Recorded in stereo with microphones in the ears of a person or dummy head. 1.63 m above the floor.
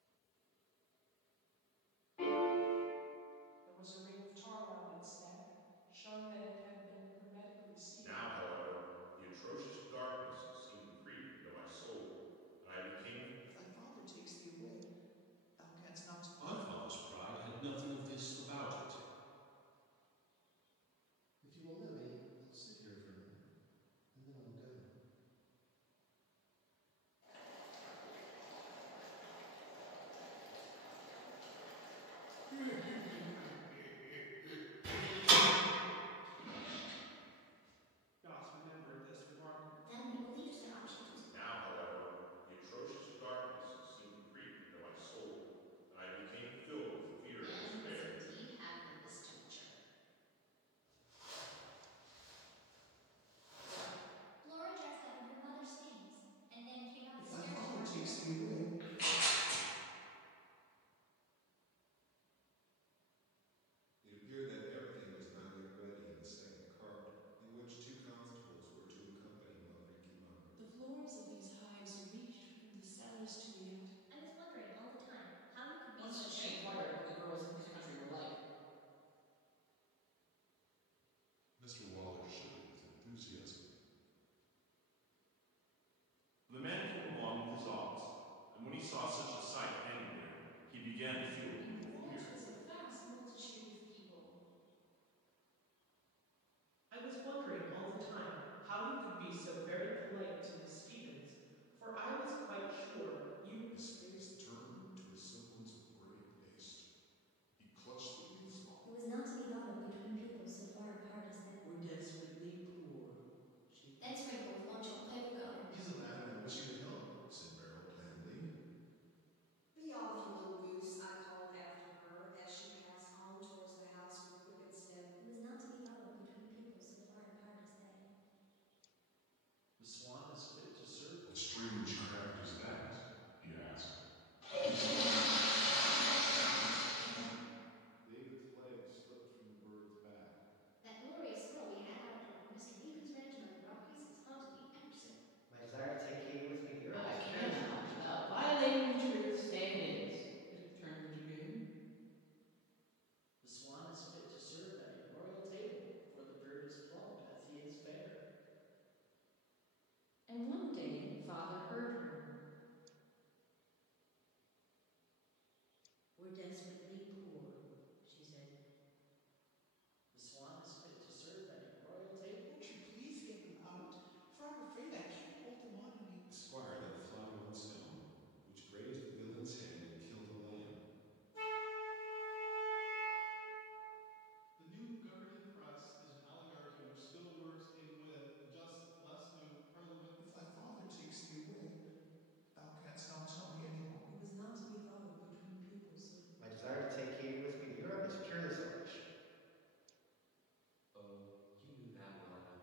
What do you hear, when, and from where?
2.2 s a piano: 35° left (ahead or behind), 1.1 m
3.7 s a woman speaking: 15° left (ahead or behind), 0.8 m
8.0 s a man speaking: 65° right (ahead or behind), 1.2 m
13.4 s a man speaking: 20° left (ahead or behind), 0.5 m
16.4 s a man speaking: 65° right (ahead or behind), 1.1 m
21.4 s a man speaking: 10° right (ahead or behind), 1.9 m
27.2 s boiling: 65° left (ahead or behind), 0.9 m
32.5 s laughter: 45° left (ahead or behind), 1.2 m
34.8 s a door slam: 65° right (ahead or behind), 1.4 m
36.2 s a drawer: centre (ahead or behind), 0.9 m
38.2 s a woman speaking: 30° right (ahead or behind), 0.6 m
39.9 s a woman speaking: 30° left (ahead or behind), 0.8 m
41.3 s a man speaking: 20° left (ahead or behind), 1.5 m
47.4 s a woman speaking: 15° right (ahead or behind), 1.6 m
50.9 s a zipper: 35° left (ahead or behind), 1.2 m
54.4 s a woman speaking: 40° right (ahead or behind), 1.3 m
57.2 s a man speaking: 45° left (ahead or behind), 2.0 m
58.8 s tearing paper: 35° left (ahead or behind), 0.7 m
64.0 s a man speaking: 30° right (ahead or behind), 0.8 m
70.6 s a woman speaking: 85° right, 1.1 m
74.1 s a woman speaking: 60° right (ahead or behind), 1.0 m
76.0 s a man speaking: 50° left (ahead or behind), 1.0 m
81.6 s a man speaking: 65° right (ahead or behind), 1.1 m
86.5 s a man speaking: 40° right (ahead or behind), 0.6 m
91.6 s a woman speaking: 45° left (ahead or behind), 0.7 m
96.9 s a woman speaking: 45° right (ahead or behind), 0.9 m
103.7 s a man speaking: 35° left (ahead or behind), 0.6 m
108.8 s a woman speaking: 75° left (ahead or behind), 1.8 m
111.6 s a woman speaking: 70° left (ahead or behind), 1.5 m
114.0 s a woman speaking: 70° left (ahead or behind), 1.9 m
115.7 s a man speaking: 5° right (ahead or behind), 1.8 m
119.8 s a woman speaking: 55° left (ahead or behind), 1.4 m
125.2 s a woman speaking: 70° right (ahead or behind), 1.1 m
129.8 s a man speaking: 35° right (ahead or behind), 0.5 m
131.2 s a man speaking: 70° left (ahead or behind), 1.6 m
134.4 s a toilet flushing: 35° left (ahead or behind), 0.7 m
138.1 s a man speaking: 40° right (ahead or behind), 0.7 m
140.8 s a woman speaking: 60° left (ahead or behind), 0.9 m
145.5 s a man speaking: 70° left (ahead or behind), 1.3 m
146.9 s a woman speaking: 55° left (ahead or behind), 0.9 m
153.4 s a man speaking: 35° left (ahead or behind), 1.1 m
160.3 s a woman speaking: 20° left (ahead or behind), 0.8 m
166.2 s a woman speaking: 15° left (ahead or behind), 0.9 m
170.1 s a man speaking: 10° right (ahead or behind), 1.1 m
172.5 s a woman speaking: 30° left (ahead or behind), 1.1 m
176.3 s a man speaking: 35° right (ahead or behind), 0.7 m
181.3 s a flute: 25° left (ahead or behind), 1.5 m
184.6 s a man speaking: 45° left (ahead or behind), 1.2 m
190.2 s a man speaking: 45° left (ahead or behind), 0.6 m
194.1 s a woman speaking: 85° left, 1.9 m
196.4 s a man speaking: 50° right (ahead or behind), 0.8 m
200.9 s a man speaking: centre (ahead or behind), 1.1 m